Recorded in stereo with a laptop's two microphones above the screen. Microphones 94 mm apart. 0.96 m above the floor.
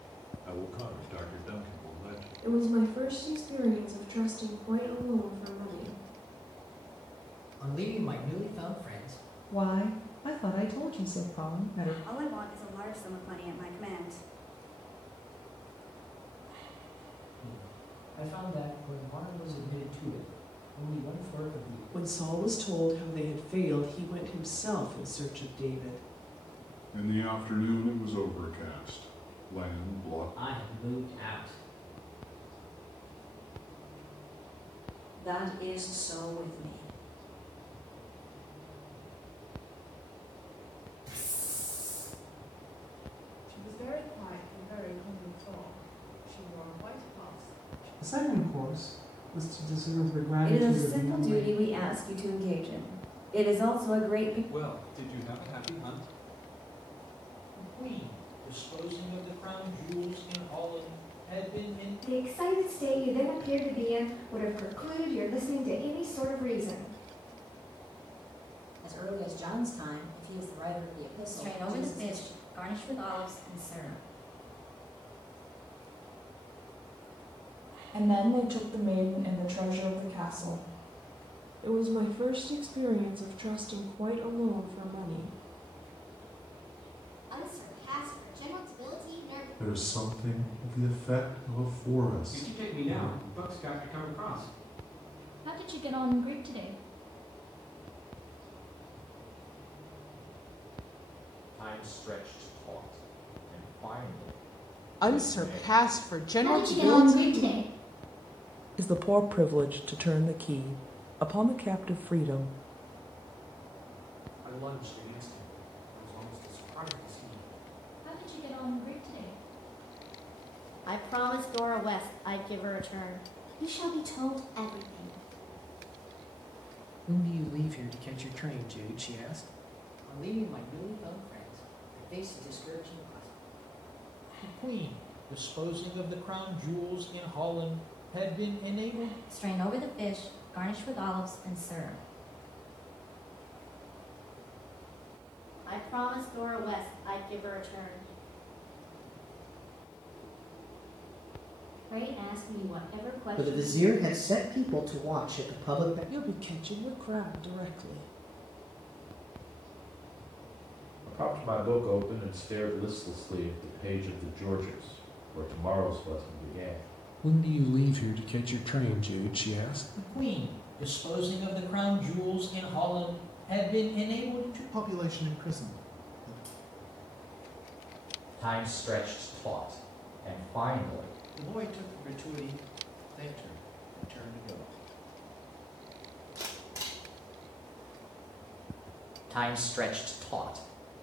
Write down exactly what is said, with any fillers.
I will come, Doctor Duncan will let you. It was my first experience of trusting quite alone for money. On leaving my newly found friends. Why? I thought I told you so, Colin. All I want is a large sum of money at my command. I found that when Martin was admitted to it, only one fourth of the... When Saul was told how they had failed, he went himself in search of David. In the afternoon, it was overcast. Land blocked. I had moved out. That is so with me. She was very quiet and very homely tall. She wore white cloth. The second course was to deserve the gratitude. It is a simple duty we ask you to engage in. It is also a great... Well, did you have a happy hunt? The queen, disposing of the crown jewels in Holland, had been in... The excited state you then appeared to be in would have precluded your listening to any sort of reason. As early as John's time, if he is the writer of the epistle... Strain over the fish, garnished with olives and syrup. And then they took the maiden and the treasure of the castle. It was my first experience of trusting quite alone for money. Unsurpassed for general ability, nerve. There is something of the effect of a forest. You should take me now. Buck's got to come across. How did you get on in Greek today? Time stretched, taut, and finally. Unsurpassed for general ability. How did you get on in Greek today? Is the poor privilege to turn the key upon the captive freedom. I lunged against him. I was almost as frightened as he. How did you get on in Greek today? I promised Dora West I'd give her a turn. You shall be told everything. When do you leave here to catch your train, Jude? She asked. I'm leaving my newly found friends. I face a discouraging quest. The queen, disposing of the crown jewels in Holland, had been enabled. Strain over the fish, garnish with olives and syrup. I promised Dora West I'd give her a turn. Pray ask me whatever question. But the vizier had set people to watch at the public bank. You'll be catching the crowd directly. I propped my book open and stared listlessly at the page of the Georges, where tomorrow's lesson began. When do you leave here to catch your train, Jude? She asked. The queen, disposing of the crown jewels in Holland, had been enabled to population imprisonment. Time stretched, taut, and finally... The boy took the gratuity, thanked her, and turned to go. Time stretched, taut,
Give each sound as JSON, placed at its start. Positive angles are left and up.
{"t": 0.5, "sound": "a man speaking", "side_deg": 0, "distance_m": 2.0}
{"t": 2.4, "sound": "a woman speaking", "side_deg": -70, "distance_m": 2.5}
{"t": 7.6, "sound": "a man speaking", "side_deg": 5, "distance_m": 3.5}
{"t": 9.5, "sound": "a woman speaking", "side_deg": 70, "distance_m": 0.7}
{"t": 12.1, "sound": "a woman speaking", "side_deg": 0, "distance_m": 2.0}
{"t": 17.4, "sound": "a man speaking", "side_deg": 65, "distance_m": 2.5}
{"t": 21.9, "sound": "a woman speaking", "side_deg": 5, "distance_m": 2.0}
{"t": 26.9, "sound": "a man speaking", "side_deg": 65, "distance_m": 1.3}
{"t": 30.4, "sound": "a man speaking", "side_deg": 45, "distance_m": 3.5}
{"t": 35.2, "sound": "a woman speaking", "side_deg": 30, "distance_m": 4.0}
{"t": 41.1, "sound": "a hiss", "side_deg": -50, "distance_m": 2.5}
{"t": 43.5, "sound": "a woman speaking", "side_deg": 35, "distance_m": 3.0}
{"t": 48.0, "sound": "a woman speaking", "side_deg": -35, "distance_m": 3.0}
{"t": 50.4, "sound": "a woman speaking", "side_deg": -5, "distance_m": 4.0}
{"t": 54.5, "sound": "a man speaking", "side_deg": 45, "distance_m": 1.1}
{"t": 57.6, "sound": "a man speaking", "side_deg": 25, "distance_m": 4.0}
{"t": 62.0, "sound": "a woman speaking", "side_deg": 10, "distance_m": 3.5}
{"t": 68.8, "sound": "a woman speaking", "side_deg": -45, "distance_m": 1.9}
{"t": 71.3, "sound": "a woman speaking", "side_deg": 10, "distance_m": 1.6}
{"t": 77.9, "sound": "a woman speaking", "side_deg": -55, "distance_m": 1.3}
{"t": 81.6, "sound": "a woman speaking", "side_deg": -65, "distance_m": 0.8}
{"t": 87.3, "sound": "a woman speaking", "side_deg": -80, "distance_m": 2.0}
{"t": 89.6, "sound": "a man speaking", "side_deg": 5, "distance_m": 3.0}
{"t": 92.3, "sound": "a man speaking", "side_deg": 10, "distance_m": 3.0}
{"t": 95.5, "sound": "a woman speaking", "side_deg": -65, "distance_m": 1.1}
{"t": 101.5, "sound": "a man speaking", "side_deg": 15, "distance_m": 1.1}
{"t": 105.0, "sound": "a woman speaking", "side_deg": 45, "distance_m": 0.6}
{"t": 106.4, "sound": "a woman speaking", "side_deg": -60, "distance_m": 1.4}
{"t": 108.8, "sound": "a woman speaking", "side_deg": -20, "distance_m": 0.6}
{"t": 114.4, "sound": "a man speaking", "side_deg": -70, "distance_m": 2.0}
{"t": 118.0, "sound": "a woman speaking", "side_deg": 50, "distance_m": 2.0}
{"t": 120.9, "sound": "a woman speaking", "side_deg": 55, "distance_m": 0.9}
{"t": 123.6, "sound": "a woman speaking", "side_deg": 45, "distance_m": 2.0}
{"t": 127.1, "sound": "a man speaking", "side_deg": -5, "distance_m": 1.0}
{"t": 130.1, "sound": "a man speaking", "side_deg": -10, "distance_m": 3.0}
{"t": 134.4, "sound": "a man speaking", "side_deg": -50, "distance_m": 0.7}
{"t": 139.3, "sound": "a woman speaking", "side_deg": 5, "distance_m": 2.5}
{"t": 145.7, "sound": "a woman speaking", "side_deg": 65, "distance_m": 1.8}
{"t": 151.9, "sound": "a woman speaking", "side_deg": -60, "distance_m": 2.0}
{"t": 153.4, "sound": "a man speaking", "side_deg": -45, "distance_m": 0.9}
{"t": 156.1, "sound": "a woman speaking", "side_deg": -70, "distance_m": 0.8}
{"t": 161.1, "sound": "a man speaking", "side_deg": -45, "distance_m": 1.4}
{"t": 167.2, "sound": "a man speaking", "side_deg": 70, "distance_m": 0.6}
{"t": 170.0, "sound": "a man speaking", "side_deg": 80, "distance_m": 2.0}
{"t": 174.7, "sound": "a man speaking", "side_deg": -40, "distance_m": 0.8}
{"t": 176.4, "sound": "scissors", "side_deg": 10, "distance_m": 3.5}
{"t": 178.4, "sound": "a man speaking", "side_deg": -15, "distance_m": 3.5}
{"t": 181.4, "sound": "a man speaking", "side_deg": 10, "distance_m": 1.1}
{"t": 186.3, "sound": "a camera shutter", "side_deg": -35, "distance_m": 1.6}
{"t": 189.3, "sound": "a man speaking", "side_deg": -10, "distance_m": 0.9}